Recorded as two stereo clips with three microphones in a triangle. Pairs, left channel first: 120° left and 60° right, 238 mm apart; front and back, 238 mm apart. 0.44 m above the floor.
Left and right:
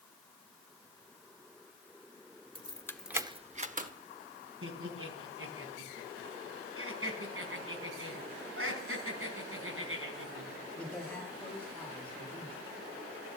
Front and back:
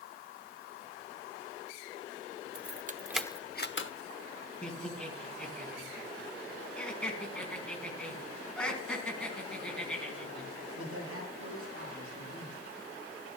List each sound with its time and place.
2.5 s keys jangling: 175° right, 0.9 m; by 3.9 s 10° right, 1.0 m
4.6 s laughter: 85° right, 4.5 m
10.8 s a man speaking: 155° right, 9.5 m